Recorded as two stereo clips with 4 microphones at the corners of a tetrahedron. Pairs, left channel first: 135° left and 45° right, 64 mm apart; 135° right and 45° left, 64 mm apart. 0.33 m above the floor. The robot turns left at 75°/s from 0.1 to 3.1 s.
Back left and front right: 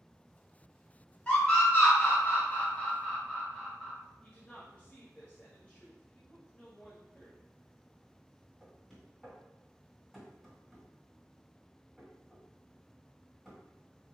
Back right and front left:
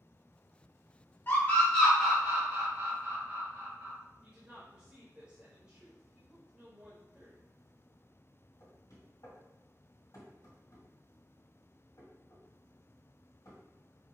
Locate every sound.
1.3 s a scream: 155° right, 1.4 m; by 3.9 s 65° left, 1.4 m
4.2 s a woman speaking: 100° left, 0.9 m
8.6 s knocking: 135° right, 1.6 m